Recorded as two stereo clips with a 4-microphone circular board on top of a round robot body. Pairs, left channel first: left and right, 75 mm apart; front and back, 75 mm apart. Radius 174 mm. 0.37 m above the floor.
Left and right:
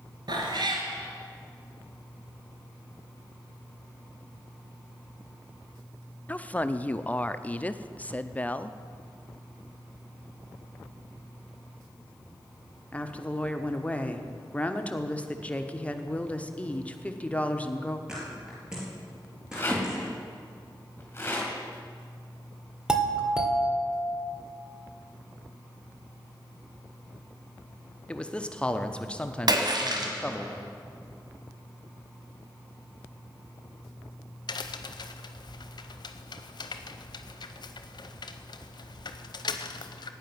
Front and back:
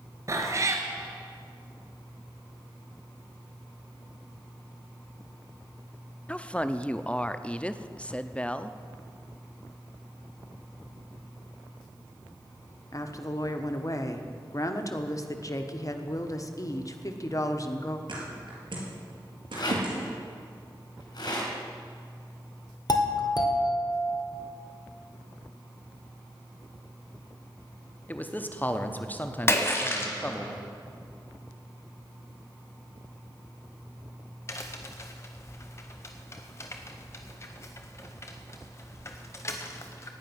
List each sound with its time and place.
0.3 s a cat meowing: 125° right, 1.2 m
6.3 s a woman speaking: 50° left, 0.8 m
12.9 s a woman speaking: 25° left, 1.3 m
18.1 s a thud: 170° right, 4.5 m
19.5 s a rattle: 30° left, 3.5 m
22.9 s a doorbell: 10° right, 2.5 m
28.1 s a man speaking: 30° left, 1.2 m
29.5 s a splash: 60° right, 1.9 m
34.5 s a crack: 60° left, 0.5 m